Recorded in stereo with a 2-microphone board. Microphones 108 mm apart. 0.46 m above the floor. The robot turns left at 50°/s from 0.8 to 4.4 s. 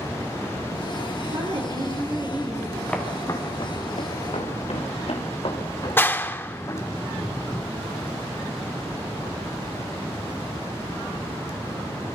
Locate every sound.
1.3 s a woman speaking: 120° right, 8 m; by 2.8 s 170° left, 8 m
2.9 s footsteps: 5° left (ahead or behind), 5 m; by 6.8 s 30° left (ahead or behind), 4 m
6.0 s a clap: 20° left (ahead or behind), 0.6 m